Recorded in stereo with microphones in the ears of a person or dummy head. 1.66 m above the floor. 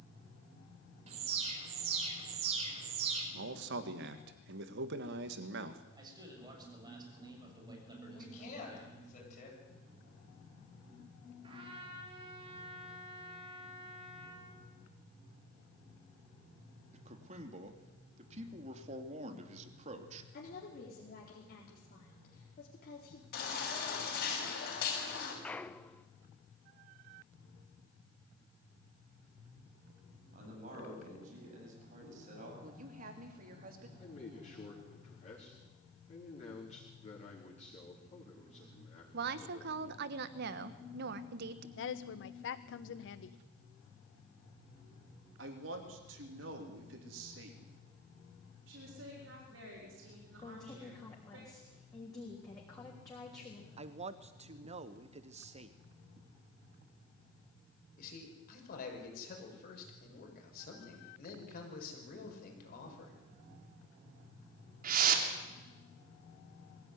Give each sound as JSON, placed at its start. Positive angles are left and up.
{"t": 1.1, "sound": "an alarm", "side_deg": -45, "distance_m": 5.0}
{"t": 3.3, "sound": "a man speaking", "side_deg": -65, "distance_m": 1.8}
{"t": 6.0, "sound": "a man speaking", "side_deg": -30, "distance_m": 7.0}
{"t": 8.1, "sound": "a man speaking", "side_deg": 45, "distance_m": 10.0}
{"t": 11.4, "sound": "a trumpet", "side_deg": -35, "distance_m": 4.5}
{"t": 16.9, "sound": "a man speaking", "side_deg": -45, "distance_m": 2.5}
{"t": 20.3, "sound": "a woman speaking", "side_deg": 55, "distance_m": 3.5}
{"t": 23.3, "sound": "a baby crying", "side_deg": 60, "distance_m": 6.5}
{"t": 25.4, "sound": "a clunk", "side_deg": 5, "distance_m": 0.8}
{"t": 30.3, "sound": "a man speaking", "side_deg": -50, "distance_m": 9.5}
{"t": 32.6, "sound": "a woman speaking", "side_deg": -50, "distance_m": 3.0}
{"t": 34.0, "sound": "a man speaking", "side_deg": 40, "distance_m": 4.0}
{"t": 39.1, "sound": "a woman speaking", "side_deg": -60, "distance_m": 1.2}
{"t": 41.8, "sound": "a woman speaking", "side_deg": 70, "distance_m": 1.1}
{"t": 45.4, "sound": "a man speaking", "side_deg": -75, "distance_m": 3.5}
{"t": 48.7, "sound": "a woman speaking", "side_deg": -85, "distance_m": 5.5}
{"t": 50.4, "sound": "a woman speaking", "side_deg": 20, "distance_m": 3.5}
{"t": 53.8, "sound": "a man speaking", "side_deg": -35, "distance_m": 1.1}
{"t": 58.0, "sound": "a man speaking", "side_deg": 55, "distance_m": 6.0}
{"t": 64.8, "sound": "a whoosh", "side_deg": -55, "distance_m": 3.0}